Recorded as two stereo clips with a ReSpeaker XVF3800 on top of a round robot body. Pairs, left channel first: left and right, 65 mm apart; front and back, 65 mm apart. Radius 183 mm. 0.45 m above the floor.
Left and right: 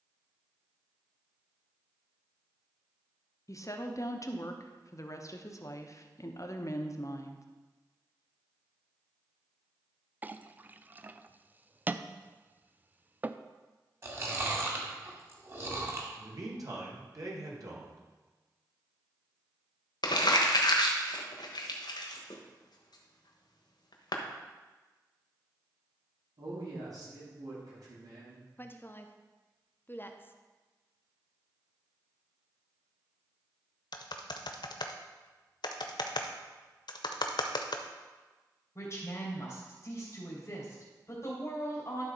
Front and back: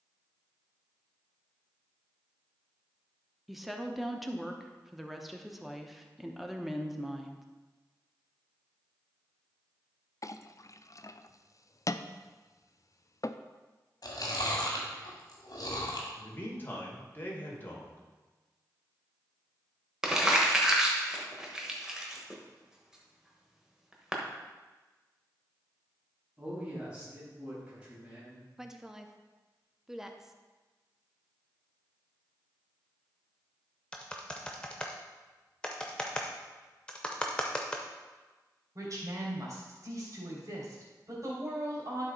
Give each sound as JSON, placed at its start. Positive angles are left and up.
{"t": 3.5, "sound": "a woman speaking", "azimuth_deg": 90, "distance_m": 1.2}
{"t": 10.2, "sound": "a clink", "azimuth_deg": -25, "distance_m": 0.6}
{"t": 14.0, "sound": "chewing", "azimuth_deg": -35, "distance_m": 1.9}
{"t": 16.2, "sound": "a man speaking", "azimuth_deg": -60, "distance_m": 2.0}
{"t": 20.0, "sound": "crumpling", "azimuth_deg": 95, "distance_m": 1.2}
{"t": 26.4, "sound": "a man speaking", "azimuth_deg": -105, "distance_m": 5.0}
{"t": 28.6, "sound": "a woman speaking", "azimuth_deg": 100, "distance_m": 1.1}
{"t": 33.9, "sound": "typing on a keyboard", "azimuth_deg": 75, "distance_m": 0.6}
{"t": 38.8, "sound": "a woman speaking", "azimuth_deg": 140, "distance_m": 3.0}